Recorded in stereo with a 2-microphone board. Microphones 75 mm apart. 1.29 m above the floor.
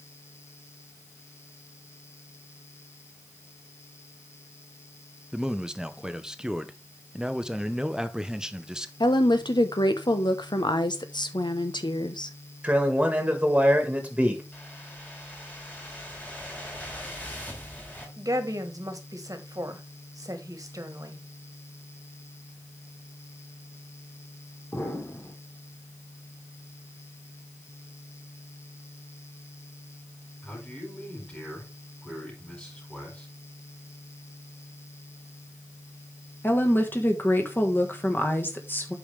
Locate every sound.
5.3 s a man speaking: 10° right (ahead or behind), 0.6 m
9.0 s a woman speaking: 70° left (ahead or behind), 0.9 m
12.6 s a man speaking: 15° right (ahead or behind), 1.5 m
14.5 s a whoosh: 20° left (ahead or behind), 2 m
18.2 s a woman speaking: 45° right (ahead or behind), 1.3 m
24.7 s an explosion: 30° left (ahead or behind), 1.9 m
30.4 s a man speaking: 10° left (ahead or behind), 4 m
36.4 s a woman speaking: 25° left (ahead or behind), 1.4 m